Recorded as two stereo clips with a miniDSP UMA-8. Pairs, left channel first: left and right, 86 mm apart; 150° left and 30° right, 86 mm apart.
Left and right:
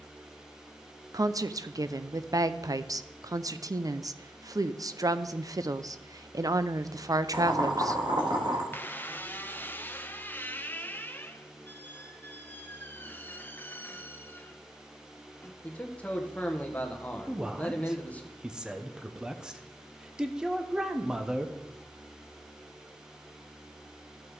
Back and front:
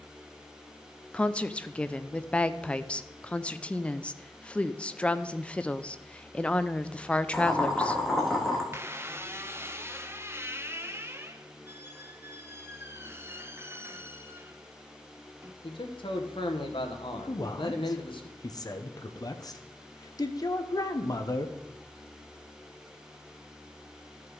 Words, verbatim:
Concerts were given with bagpipes, concertinas, flutes, drums, and fiddles in honor of the far travelers. He took Toad firmly by the arm and What? led him into the... he said, perplexed. Did your grandmother...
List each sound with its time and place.
1.1 s a woman speaking: 135° right, 0.5 m
7.3 s boiling: 120° right, 2 m
8.7 s a squeak: 25° left, 0.6 m
15.6 s a man speaking: 165° left, 1.4 m
17.3 s a man speaking: 170° right, 0.9 m